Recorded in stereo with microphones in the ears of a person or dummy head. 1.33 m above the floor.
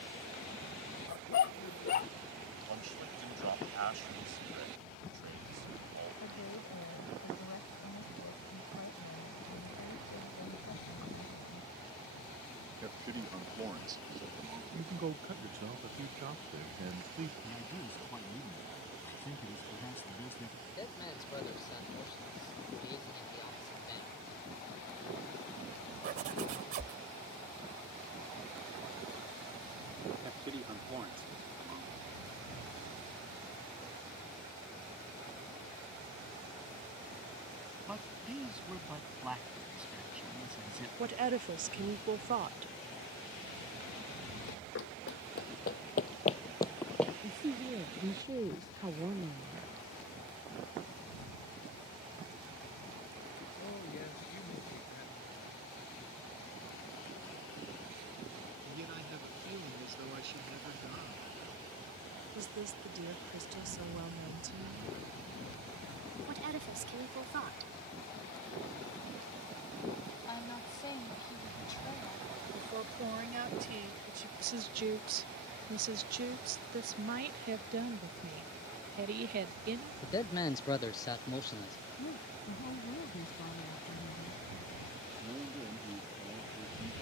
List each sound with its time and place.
1.1 s a dog barking: 65° left (ahead or behind); by 2.1 s 45° left (ahead or behind)
2.7 s a man speaking: 90° right
6.2 s a woman speaking: 80° left
12.8 s a man speaking: 20° right (ahead or behind)
14.7 s a man speaking: 40° right (ahead or behind)
17.4 s a man speaking: 10° left (ahead or behind)
20.7 s a man speaking: 25° left (ahead or behind)
26.0 s a zipper: 40° right (ahead or behind)
30.2 s a man speaking: 25° right (ahead or behind)
37.9 s a man speaking: 5° right (ahead or behind)
41.0 s a woman speaking: 40° right (ahead or behind)
44.5 s running footsteps: 55° left (ahead or behind); by 47.1 s centre (ahead or behind)
47.2 s a woman speaking: 15° right (ahead or behind)
53.6 s a man speaking: 50° left (ahead or behind)
58.6 s a man speaking: 60° right (ahead or behind)
62.4 s a woman speaking: 75° right (ahead or behind)
66.3 s a woman speaking: 70° right (ahead or behind)
70.2 s a woman speaking: 20° left (ahead or behind)
72.5 s a woman speaking: 45° right (ahead or behind)
74.4 s a woman speaking: 50° right (ahead or behind)
80.0 s a man speaking: 20° left (ahead or behind)
82.0 s a woman speaking: 45° left (ahead or behind)
85.2 s a man speaking: 15° right (ahead or behind)